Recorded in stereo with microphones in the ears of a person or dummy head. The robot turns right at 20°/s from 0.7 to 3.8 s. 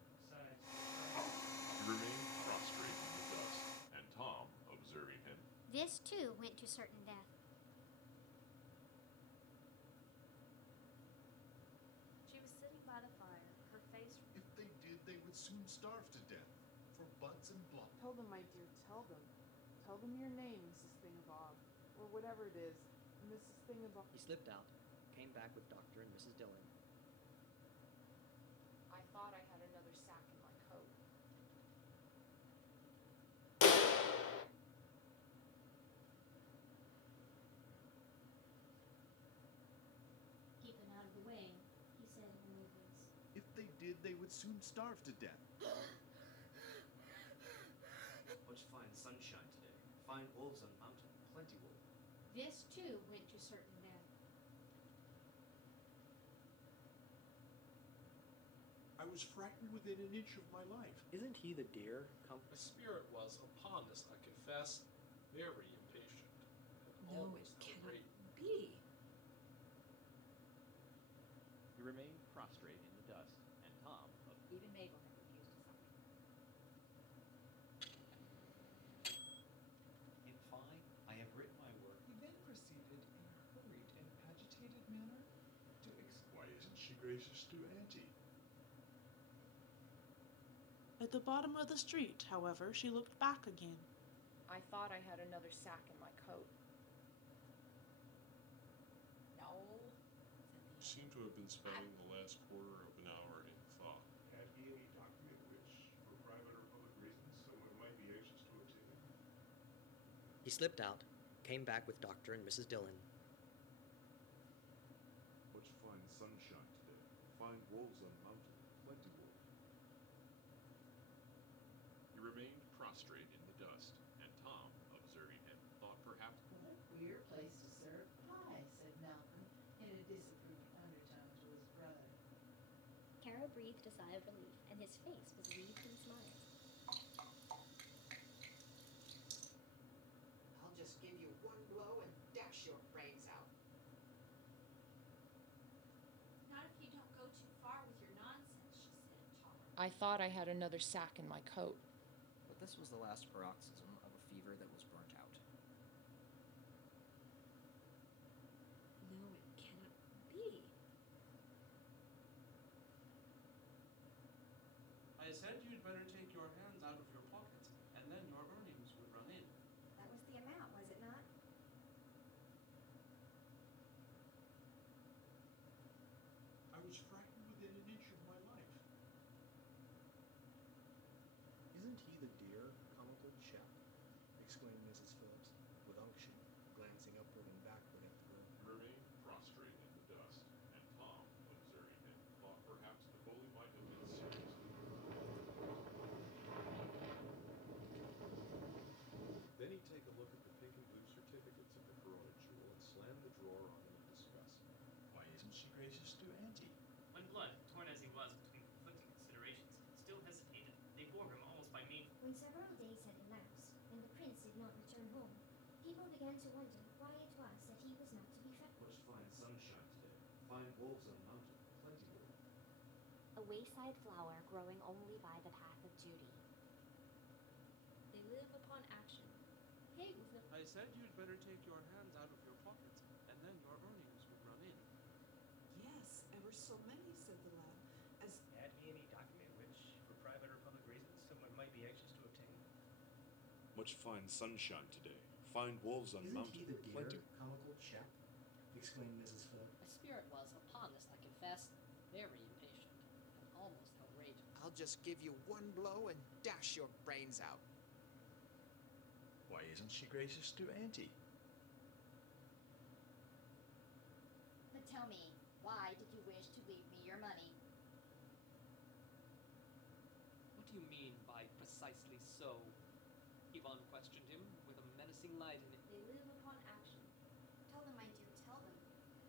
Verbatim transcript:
He remained prostrate in the dust, and Tom, observing him, this too went to certain death. She was sitting by the fire, her face... If they did, they would soon starve to death, for buds and blood. Tell them, my dear, tell them. Tell them your name, Missus Thingabog, or whatever it is, Missus Thingabog. He slipped out, came back with Doctor and Missus Dillon. I thought I had another sack in my coat. Keep them out of the way, he said in the movies. If they did, they would soon starve to death. Much fine sunshine today. Fine wolves on mountain. Plenty wool. This too went to certain death. I was frightened within an inch of my life. Isn't he the deer? Come. A spirit was upon us, I confess, very impatient. And no, it cannot be. He remained prostrate in the dust, and Tom... Even Mabel had refused to suck. In fine, I have written my work. He then proceeded in a hurried and agitated manner to explain. Why isn't she gracious to Auntie? At the bottom of the street, however, she looked back again. I thought I had another sack in my coat. No. He seemed to have been spending the last quarter of an hour in thought. Had he any document which, for private or public reasons, someone might be anxious to obtain? He slipped out, came back with Doctor and Missus Dillon. Much fine sunshine today. Fine wolves on mountain. Plenty wool. He remained prostrate in the dust, and Tom, observing him, thought perhaps... What a queer place to serve pie, said Malcolm, in a disapproving undertone to his brother. Carol breathed a sigh of relief, and his face was wreathed in smiles. I'll just give you one blow and dash your brains out. Not if you don't go too far with your nonsense, she said, tolerant. I thought I had another sack in my coat. But this was the last paroxysm of a fever that was burnt out. No, it cannot be. I said you'd better take your hands out of your pockets, and then your earnings would run in. That was the amount, was it not? I was frightened within an inch of my life. Isn't he the dear, comical chap? Exclaimed Missus Phillips, with unction, glancing upward and backward at the room. He remained prostrate in the dust, and Tom, observing him, thought perhaps the Foley might have been serious. Then he'd take a look at the pink and blue certificates of the Corona Jewel and slam the drawer on them in disgust. Why isn't she gracious to Auntie? When Blood, torn as he was between conflicting considerations, still hesitated, they bore him almost by means. When several days had elapsed, and the prince did not return home, people began to wonder why it was that he was not to be found. Much fine sunshine today. Fine wolves on mountain. Plenty wool. A wayside flower growing only by the path of duty. They live upon action. Hey, with no... I said you'd better take your hands out of your pockets, and then your earnings would run in. Yes, ever so many, said the lad. As had he any document which, for private or public reasons, someone might be anxious to obtain. Much fine sunshine today. Fine wolves on mountain. Isn't he the dear, comical chap? Exclaimed Missus Phillips. A spirit was upon us, I confess, very impatient, and almost outrageous. I'll just give you one blow and dash your brains out. Why isn't she gracious to Auntie? But tell me, why did you wish to leave me your money? What do you mean by precisely so? Yvonne questioned him with a menacing light in it. They live upon action. Tell them, my dear, tell them.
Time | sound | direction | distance
0.2 | a man speaking | 45° left (ahead or behind) | 7.5 m
1.8 | a man speaking | 120° left | 1.8 m
5.7 | a woman speaking | 70° left (ahead or behind) | 0.9 m
12.3 | a woman speaking | 55° left (ahead or behind) | 1.5 m
14.3 | a man speaking | 60° left (ahead or behind) | 2 m
18.0 | a woman speaking | 10° left (ahead or behind) | 0.8 m
24.1 | a man speaking | 60° right (ahead or behind) | 0.8 m
28.9 | a woman speaking | 10° right (ahead or behind) | 2.5 m
33.6 | a clap | 75° left (ahead or behind) | 1.4 m
40.6 | a woman speaking | 25° right (ahead or behind) | 8.5 m
43.4 | a man speaking | 50° left (ahead or behind) | 0.6 m
45.6 | breathing | 50° right (ahead or behind) | 0.5 m
48.5 | a man speaking | 5° right (ahead or behind) | 5 m
52.3 | a woman speaking | 15° left (ahead or behind) | 5 m
59.0 | a man speaking | 55° left (ahead or behind) | 3 m
61.1 | a man speaking | 10° left (ahead or behind) | 1.0 m
62.5 | a man speaking | 60° left (ahead or behind) | 4 m
67.0 | a woman speaking | 85° right | 1.6 m
71.8 | a man speaking | 10° right (ahead or behind) | 0.6 m
74.5 | a woman speaking | 45° left (ahead or behind) | 1.4 m
77.8 | a microwave | 25° left (ahead or behind) | 5 m
80.2 | a man speaking | 25° left (ahead or behind) | 3 m
82.1 | a woman speaking | 15° left (ahead or behind) | 3 m
86.3 | a man speaking | 10° right (ahead or behind) | 4.5 m
91.0 | a woman speaking | 80° left | 0.8 m
94.5 | a woman speaking | 10° left (ahead or behind) | 1.5 m
99.3 | a woman speaking | 35° left (ahead or behind) | 1.9 m
100.8 | a man speaking | 85° right | 1.6 m
104.2 | a man speaking | 25° right (ahead or behind) | 9.5 m
110.5 | a man speaking | 50° left (ahead or behind) | 0.6 m
115.5 | a man speaking | 55° right (ahead or behind) | 1.0 m
122.2 | a man speaking | 75° right (ahead or behind) | 1.3 m
126.5 | a woman speaking | 25° right (ahead or behind) | 9 m
133.2 | a woman speaking | 55° left (ahead or behind) | 2.0 m
135.4 | dripping | 60° right (ahead or behind) | 2 m
140.5 | a man speaking | 45° right (ahead or behind) | 6 m
146.5 | a woman speaking | 35° right (ahead or behind) | 6.5 m
149.8 | a woman speaking | 30° right (ahead or behind) | 0.6 m
152.5 | a man speaking | 35° left (ahead or behind) | 0.6 m
159.0 | a woman speaking | 30° left (ahead or behind) | 1.3 m
165.2 | a woman speaking | 55° right (ahead or behind) | 4 m
170.0 | a woman speaking | 60° left (ahead or behind) | 3.5 m
176.7 | a man speaking | 10° right (ahead or behind) | 9 m
181.7 | a man speaking | 80° right | 1.1 m
188.6 | a man speaking | 20° right (ahead or behind) | 6 m
193.7 | snoring | 35° right (ahead or behind) | 2.5 m
199.6 | a man speaking | 80° left | 1.3 m
205.1 | a man speaking | 55° left (ahead or behind) | 3.5 m
207.1 | a man speaking | 55° right (ahead or behind) | 4 m
212.2 | a woman speaking | 50° left (ahead or behind) | 2.5 m
218.8 | a man speaking | 35° right (ahead or behind) | 5 m
223.4 | a woman speaking | 20° right (ahead or behind) | 1.0 m
228.1 | a woman speaking | 60° left (ahead or behind) | 2.0 m
230.5 | a woman speaking | 65° right (ahead or behind) | 1.1 m
235.7 | a woman speaking | 75° right (ahead or behind) | 1.8 m
238.5 | a man speaking | 50° left (ahead or behind) | 3 m
243.8 | a man speaking | 40° left (ahead or behind) | 1.3 m
246.2 | a man speaking | 75° right (ahead or behind) | 2.5 m
249.8 | a man speaking | 20° left (ahead or behind) | 1.2 m
254.6 | a man speaking | 60° left (ahead or behind) | 0.6 m
259.5 | a man speaking | 50° left (ahead or behind) | 1.2 m
264.7 | a woman speaking | 75° left (ahead or behind) | 2.5 m
270.6 | a man speaking | 20° left (ahead or behind) | 1.1 m
275.9 | a woman speaking | 5° left (ahead or behind) | 4 m
277.7 | a woman speaking | 5° right (ahead or behind) | 4 m